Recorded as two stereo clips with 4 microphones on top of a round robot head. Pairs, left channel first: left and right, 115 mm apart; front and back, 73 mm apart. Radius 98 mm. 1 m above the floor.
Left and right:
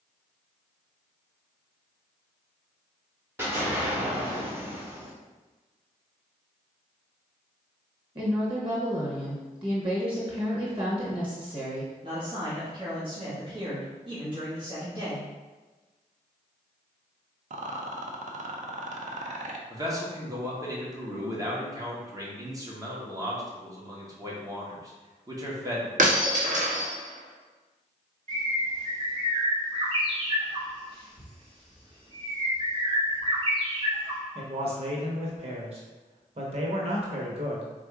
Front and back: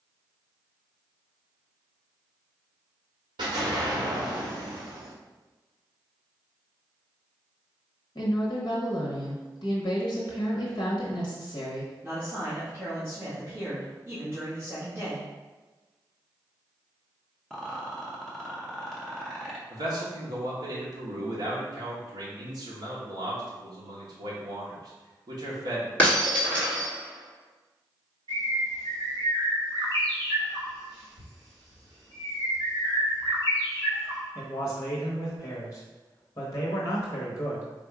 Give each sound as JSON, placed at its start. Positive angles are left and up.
{"t": 3.4, "sound": "an explosion", "azimuth_deg": -165, "distance_m": 1.4}
{"t": 8.2, "sound": "a woman speaking", "azimuth_deg": -40, "distance_m": 0.8}
{"t": 12.0, "sound": "a man speaking", "azimuth_deg": -125, "distance_m": 1.6}
{"t": 17.5, "sound": "a rattle", "azimuth_deg": -85, "distance_m": 0.6}
{"t": 19.7, "sound": "a man speaking", "azimuth_deg": -150, "distance_m": 1.4}
{"t": 26.0, "sound": "breaking glass", "azimuth_deg": -80, "distance_m": 1.2}
{"t": 28.3, "sound": "a bird", "azimuth_deg": -135, "distance_m": 1.6}
{"t": 34.4, "sound": "a man speaking", "azimuth_deg": -55, "distance_m": 1.0}